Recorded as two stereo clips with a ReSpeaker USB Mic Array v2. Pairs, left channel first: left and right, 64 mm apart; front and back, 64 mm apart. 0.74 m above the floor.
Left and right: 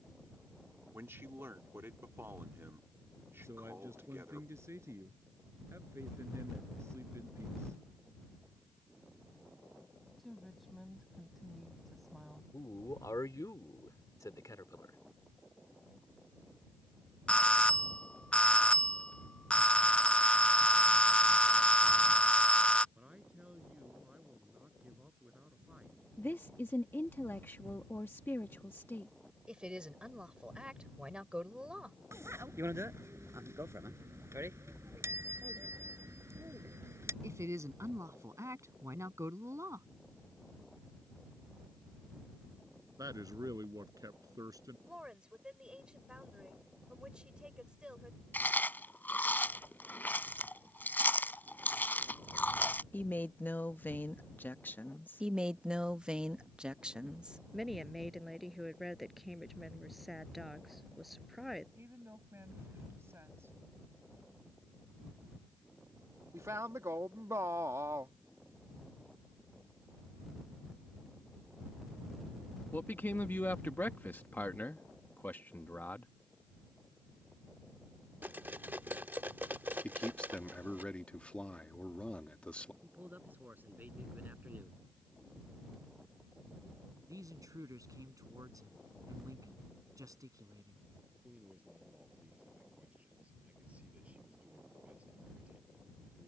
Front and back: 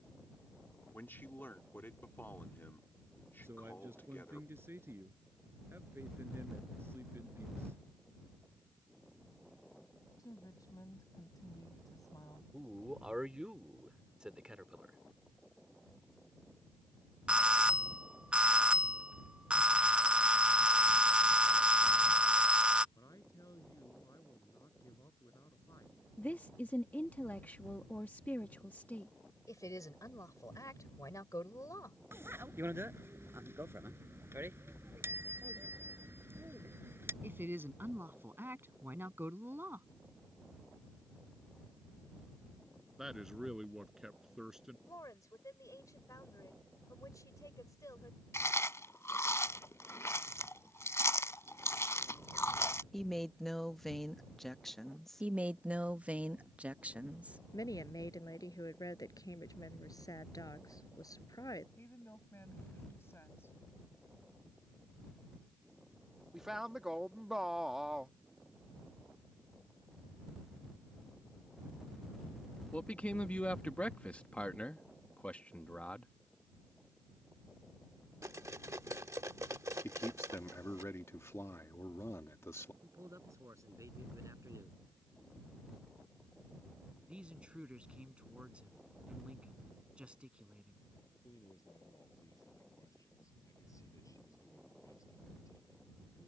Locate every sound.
0.9 s a man speaking: 50° right
3.4 s a man speaking: 130° right
10.2 s a woman speaking: straight ahead
12.5 s a man speaking: 105° left
17.3 s a doorbell: 135° left
22.9 s a man speaking: 15° right
26.2 s a woman speaking: 50° left
29.5 s a woman speaking: 15° right
32.1 s a bicycle bell: 130° right
37.2 s a woman speaking: 125° right
43.0 s a man speaking: 95° right
44.9 s a woman speaking: 15° right
48.3 s chewing: 35° left
52.9 s a woman speaking: 85° left
55.2 s a woman speaking: 145° right
57.5 s a woman speaking: straight ahead
61.8 s a woman speaking: 45° right
66.3 s a man speaking: 95° right
72.7 s a man speaking: 55° left
78.2 s cutlery clinking: 145° right
79.8 s a man speaking: 25° left
82.8 s a man speaking: 150° right
87.1 s a man speaking: 105° right
91.2 s a man speaking: 25° right